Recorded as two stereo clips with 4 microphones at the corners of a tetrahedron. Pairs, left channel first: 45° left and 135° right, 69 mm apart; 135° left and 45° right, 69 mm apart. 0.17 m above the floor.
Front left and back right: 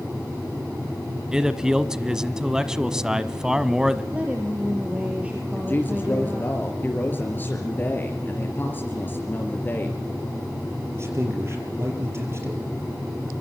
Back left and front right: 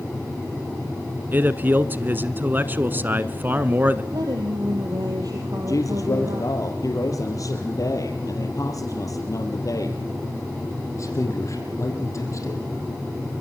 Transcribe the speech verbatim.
It appealed to his intellectual side far more than... Jesus rose at all. He rose on a certain day, and the apostles must have known the date. Speakers, lightning tested.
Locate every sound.
1.3 s a man speaking: 65° right, 1.2 m
4.1 s a woman speaking: 65° right, 4 m
5.5 s a woman speaking: 105° left, 3.5 m
10.9 s a man speaking: 175° left, 4.5 m